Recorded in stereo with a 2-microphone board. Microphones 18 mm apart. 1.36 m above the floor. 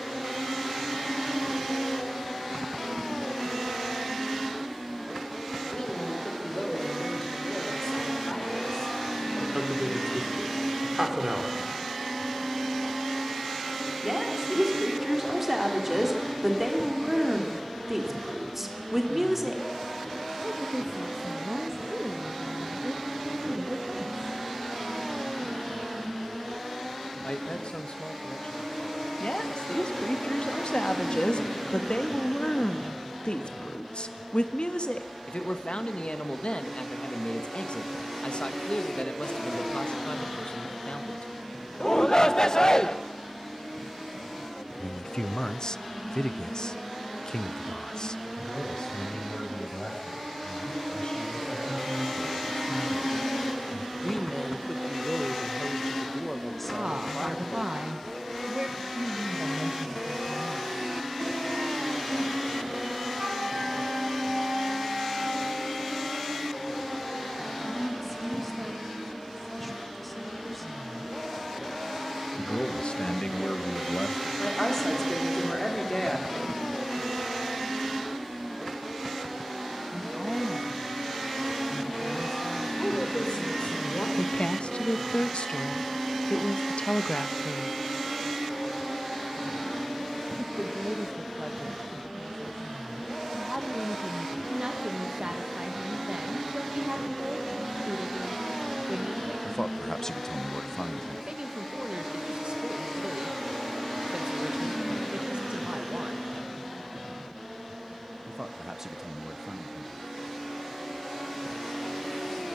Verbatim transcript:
Half an hour. Yes, these creatures are savages, but they will learn, these brutes, with music. I had some small connection. Yes, these creatures are savages, but they will learn, these brutes, with music. If it were found in the animal then, after having made its exit, I saw clearly that it must have been the Toxicon person who found it. In a few months, Vitigus, king of the gods. We men quickly rose and hurried to the door of the cell. Ah, by the by, where can you mention it? Standing where we had left. My eyesight's getting dimmer every day, I think. We passed to the third story. It was the telegraph pole. The gate is the pleasure. How do you think nothing would satisfy him then? So he had to wait. I thought perhaps you could tell me where to find him. Maybe from four years ago. I thought perhaps you could tell me where to find him.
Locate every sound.
5.6 s a woman speaking: 40° left (ahead or behind), 5 m
9.5 s a man speaking: 25° right (ahead or behind), 3.5 m
14.0 s a woman speaking: 10° right (ahead or behind), 3.5 m
20.4 s a woman speaking: 30° right (ahead or behind), 1.6 m
27.2 s a man speaking: 70° left (ahead or behind), 1.9 m
29.2 s a woman speaking: 65° left (ahead or behind), 1.7 m
35.3 s a man speaking: 70° left (ahead or behind), 1.8 m
41.8 s a shout: 35° left (ahead or behind), 1.0 m
44.8 s a man speaking: 45° left (ahead or behind), 0.5 m
48.4 s a man speaking: 50° left (ahead or behind), 8.5 m
53.9 s a woman speaking: 10° left (ahead or behind), 1.7 m
56.7 s a woman speaking: 75° right (ahead or behind), 1.3 m
58.8 s a woman speaking: 50° right (ahead or behind), 2 m
63.2 s a flute: 50° right (ahead or behind), 5 m
67.7 s a woman speaking: 5° left (ahead or behind), 2.5 m
72.4 s a man speaking: 70° left (ahead or behind), 1.4 m
74.4 s a woman speaking: 20° left (ahead or behind), 3.5 m
79.9 s a woman speaking: 5° left (ahead or behind), 1.9 m
82.8 s a woman speaking: 75° left (ahead or behind), 4 m
84.2 s a woman speaking: 80° left, 1.1 m
90.4 s a woman speaking: 10° right (ahead or behind), 1.0 m
94.5 s a woman speaking: 55° right (ahead or behind), 1.9 m
99.4 s a man speaking: 25° left (ahead or behind), 0.9 m
101.3 s a man speaking: 55° right (ahead or behind), 1.9 m
108.3 s a man speaking: 25° right (ahead or behind), 0.9 m